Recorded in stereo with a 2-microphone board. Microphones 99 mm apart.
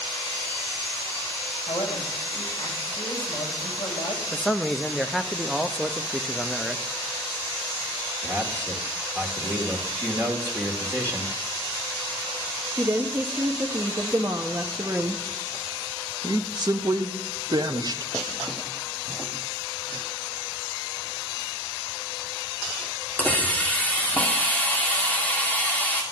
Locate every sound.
1.7 s a man speaking: 35° left (ahead or behind), 4.5 m
4.3 s a man speaking: centre (ahead or behind), 0.7 m
8.2 s a man speaking: 25° right (ahead or behind), 1.7 m
12.8 s a woman speaking: 30° right (ahead or behind), 0.8 m
16.2 s a woman speaking: 45° right (ahead or behind), 0.8 m
23.2 s a hiss: 15° left (ahead or behind), 2 m